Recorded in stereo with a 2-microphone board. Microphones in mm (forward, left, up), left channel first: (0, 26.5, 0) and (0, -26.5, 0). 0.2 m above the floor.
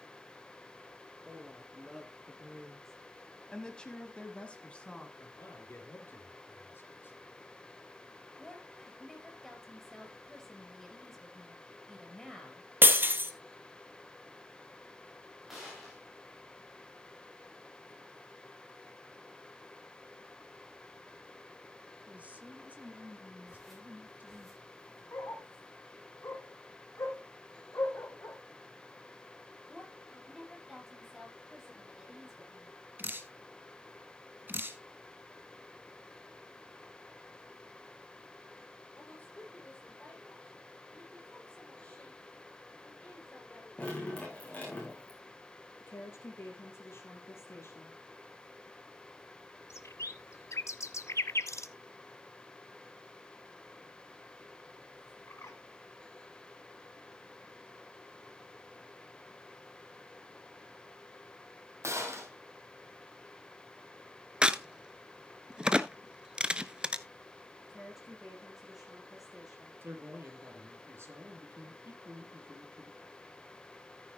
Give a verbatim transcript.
Oh, I love the Bruins. And they cheer up their best for soccer. Oh, I get into it. Or never felt himself personally at ease with him, even now. As soon as an engine is old enough to be The carriage conveyed him to the Schweinfurt station. The carriage conveyed him to the Schweinfurt station. Third one, you got an exciting between people who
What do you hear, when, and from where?
1.2 s a woman speaking: 5° right (ahead or behind), 3.5 m; by 5.1 s 20° left (ahead or behind), 2.5 m
5.2 s a man speaking: 50° left (ahead or behind), 4 m
8.4 s a woman speaking: 5° left (ahead or behind), 4 m
12.8 s breaking glass: 45° right (ahead or behind), 1.3 m
15.5 s a gunshot: 5° right (ahead or behind), 6 m
22.1 s a woman speaking: 30° right (ahead or behind), 1.9 m
23.5 s footsteps: centre (ahead or behind), 8 m; by 25.0 s 10° left (ahead or behind), 7 m
25.1 s a dog barking: 70° left (ahead or behind), 2.5 m
29.7 s a woman speaking: 5° right (ahead or behind), 8 m
33.0 s dripping: 45° right (ahead or behind), 1.2 m
39.0 s a woman speaking: 30° left (ahead or behind), 8 m
43.8 s dripping: 25° left (ahead or behind), 6 m
45.8 s a woman speaking: 55° left (ahead or behind), 4.5 m
49.7 s a bird: 75° left (ahead or behind), 0.5 m
55.3 s a bird: 80° left, 1.4 m
61.8 s a gunshot: 70° right (ahead or behind), 3 m
64.4 s a crack: 15° right (ahead or behind), 0.6 m
67.6 s a woman speaking: 5° right (ahead or behind), 9 m
69.8 s a man speaking: 60° right (ahead or behind), 3 m